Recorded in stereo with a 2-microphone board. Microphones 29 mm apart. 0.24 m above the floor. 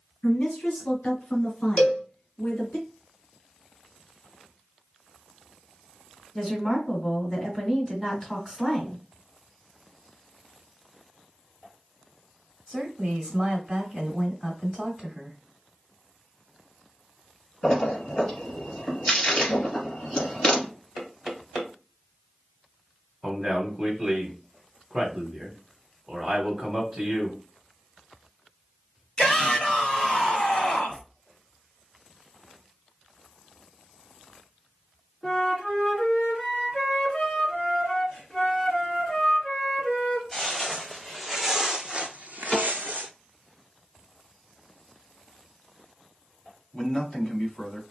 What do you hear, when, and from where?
0.2 s a woman speaking: 50° left (ahead or behind), 1.8 m; by 2.8 s 30° left (ahead or behind), 3 m
1.8 s a cowbell: 55° left (ahead or behind), 1.1 m
6.3 s a woman speaking: 15° left (ahead or behind), 1.8 m
12.7 s a woman speaking: 25° right (ahead or behind), 1.6 m
17.6 s a splash: 20° left (ahead or behind), 3 m
21.0 s knocking: 10° right (ahead or behind), 1.5 m
23.2 s a man speaking: 10° right (ahead or behind), 1.1 m
29.2 s a shout: 30° left (ahead or behind), 1.5 m
35.2 s a flute: 20° left (ahead or behind), 2.5 m
40.3 s footsteps: 10° left (ahead or behind), 1.7 m; by 43.1 s 70° right (ahead or behind), 1.0 m
42.5 s a snare drum: 35° left (ahead or behind), 2 m
46.7 s a man speaking: 25° left (ahead or behind), 1.5 m